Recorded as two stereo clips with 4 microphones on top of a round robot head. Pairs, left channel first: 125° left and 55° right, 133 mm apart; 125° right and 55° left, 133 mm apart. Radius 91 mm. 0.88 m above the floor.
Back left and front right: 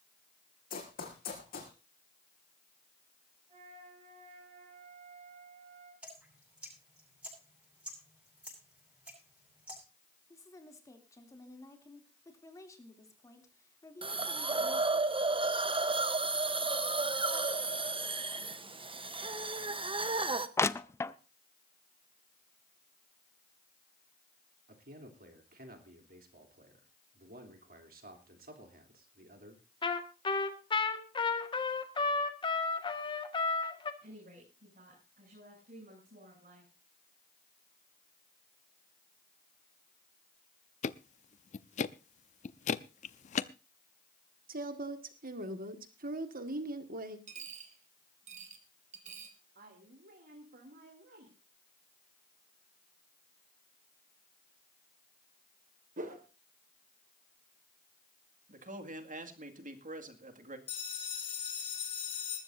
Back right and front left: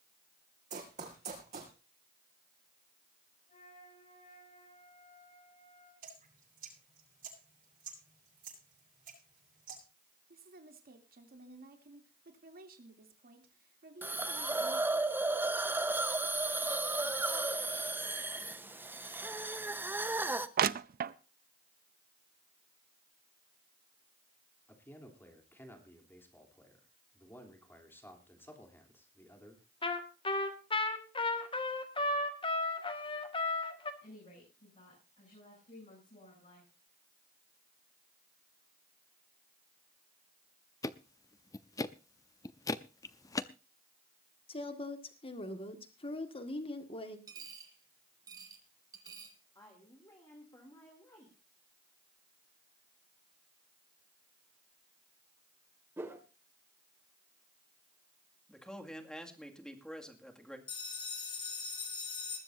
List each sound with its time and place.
0.7 s running footsteps: 95° left, 4 m; by 1.7 s 100° left, 4.5 m
3.5 s a flute: 95° right, 10 m
6.0 s dripping: 25° left, 8.5 m
10.3 s a woman speaking: 55° left, 3 m
14.0 s a hiss: 20° right, 1.1 m
20.6 s crushing: 55° left, 0.6 m
24.7 s a man speaking: 50° right, 3.5 m
29.8 s a trumpet: straight behind, 1.8 m
34.0 s a woman speaking: 85° right, 8.5 m
40.8 s ticking: 165° left, 0.5 m
44.5 s a woman speaking: 75° right, 2.0 m
47.3 s a dropped coin: 15° right, 2 m
49.5 s a woman speaking: 60° right, 3 m
56.0 s a whoosh: 20° right, 2.0 m
58.5 s a man speaking: 40° right, 2 m
60.7 s a bell: 175° left, 4 m